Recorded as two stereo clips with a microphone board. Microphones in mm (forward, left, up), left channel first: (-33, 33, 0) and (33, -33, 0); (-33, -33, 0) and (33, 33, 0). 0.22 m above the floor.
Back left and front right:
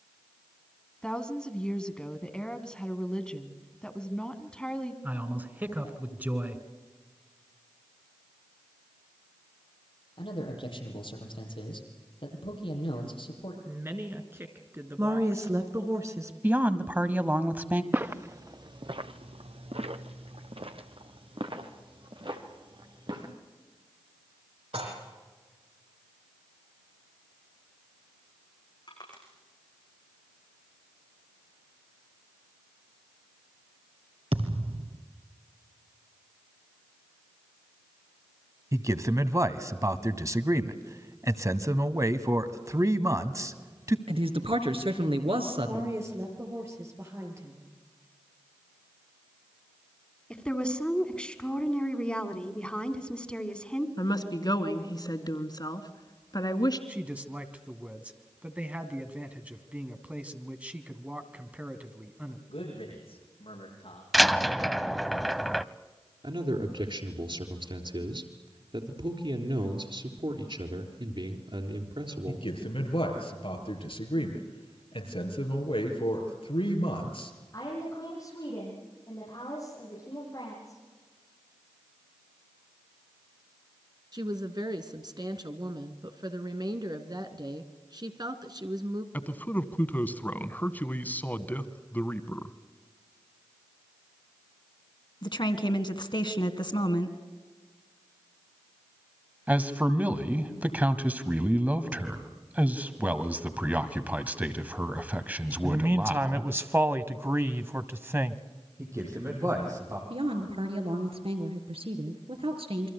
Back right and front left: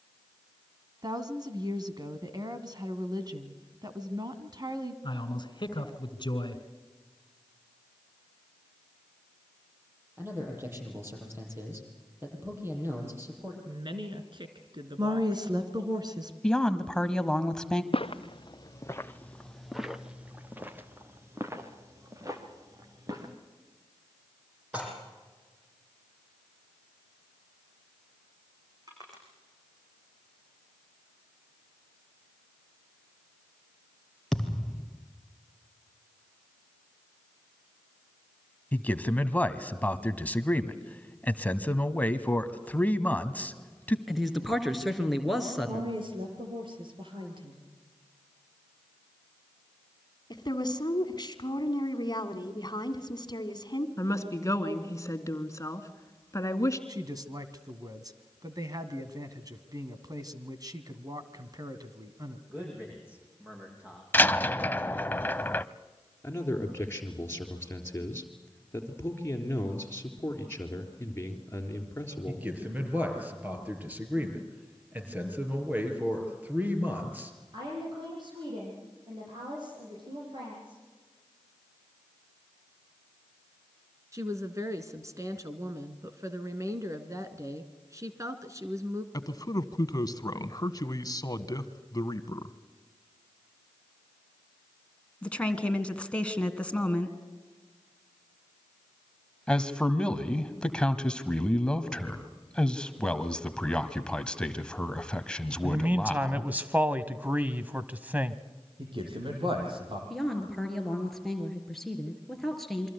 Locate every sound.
1.0 s a woman speaking: 55° left, 2 m
5.0 s a man speaking: 115° right, 2.5 m
10.2 s a man speaking: 110° left, 7 m
13.7 s a woman speaking: 20° left, 2.5 m
15.0 s a woman speaking: 10° left, 2.5 m
16.4 s a woman speaking: 70° right, 1.1 m
17.9 s footsteps: 115° right, 1.6 m; by 23.3 s 5° right, 5 m
24.7 s dishes clattering: 35° right, 7 m
28.9 s crushing: 95° left, 8.5 m
34.3 s a thud: 50° right, 2.5 m
38.7 s a man speaking: 70° right, 1.2 m
44.1 s a man speaking: 45° right, 3 m
45.7 s a woman speaking: 15° left, 5.5 m
50.3 s a woman speaking: 150° right, 2 m
54.0 s a woman speaking: 170° left, 2 m
56.9 s a man speaking: 25° left, 1.8 m
62.5 s a man speaking: 120° left, 9 m
64.1 s a door slam: 135° right, 0.6 m
66.2 s a man speaking: 70° right, 3.5 m
72.3 s a man speaking: 115° left, 4.5 m
77.5 s a woman speaking: 80° left, 9 m
84.1 s a woman speaking: 10° right, 2 m
89.1 s a man speaking: 160° right, 1.4 m
95.2 s a woman speaking: 150° left, 2 m
99.5 s a man speaking: 75° right, 1.4 m
105.6 s a man speaking: 5° right, 1.0 m
108.8 s a man speaking: 15° left, 7 m
110.1 s a woman speaking: 50° right, 3.5 m